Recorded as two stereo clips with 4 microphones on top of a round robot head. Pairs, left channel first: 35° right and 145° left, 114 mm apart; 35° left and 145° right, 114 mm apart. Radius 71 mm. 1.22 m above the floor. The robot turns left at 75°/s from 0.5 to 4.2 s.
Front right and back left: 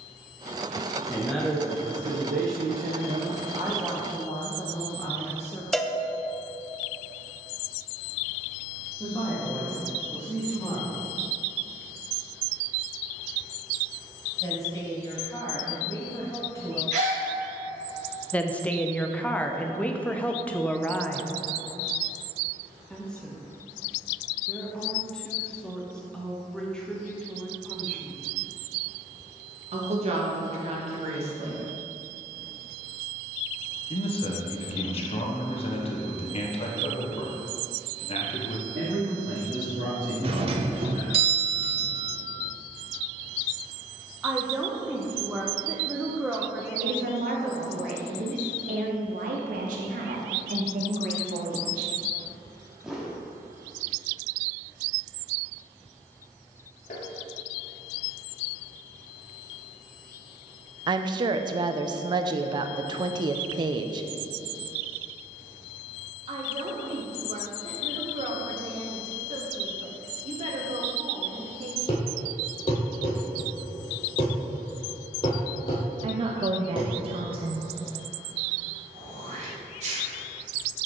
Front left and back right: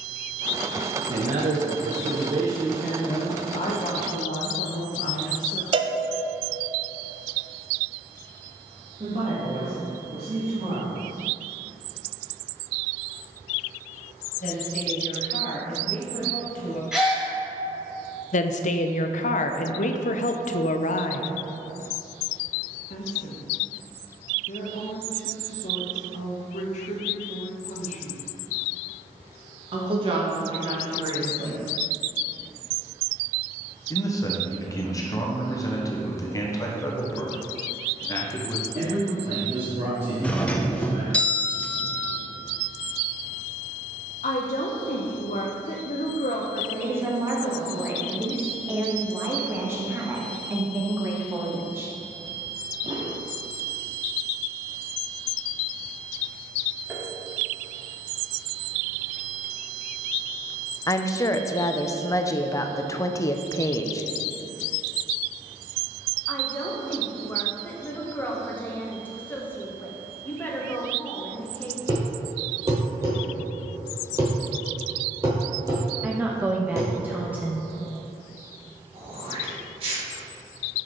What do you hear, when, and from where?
1.1 s a man speaking: 105° right, 0.8 m; by 3.4 s 80° left, 0.8 m
3.5 s a woman speaking: 85° left, 0.7 m; by 5.6 s 35° left, 0.7 m
5.7 s a cowbell: 120° right, 0.6 m
9.0 s a man speaking: 105° right, 1.9 m
14.4 s a woman speaking: 30° left, 1.7 m
16.9 s a gasp: 130° left, 2.5 m
18.3 s a woman speaking: 45° left, 0.5 m
22.9 s a woman speaking: 50° left, 1.3 m
29.7 s a woman speaking: 175° left, 1.8 m
33.9 s a man speaking: 20° right, 1.0 m
38.8 s a man speaking: 175° left, 2 m
40.2 s a doorbell: 115° left, 0.8 m
44.2 s a woman speaking: 65° left, 0.6 m
46.8 s a woman speaking: 145° left, 1.3 m
52.8 s a whoosh: 130° right, 0.8 m
56.9 s tapping: 65° right, 1.3 m
60.9 s a woman speaking: 95° left, 0.5 m
66.3 s a woman speaking: 110° left, 1.3 m
71.9 s a thud: 85° right, 2.0 m
76.0 s a woman speaking: 140° left, 0.6 m
78.9 s throat clearing: 175° left, 2.5 m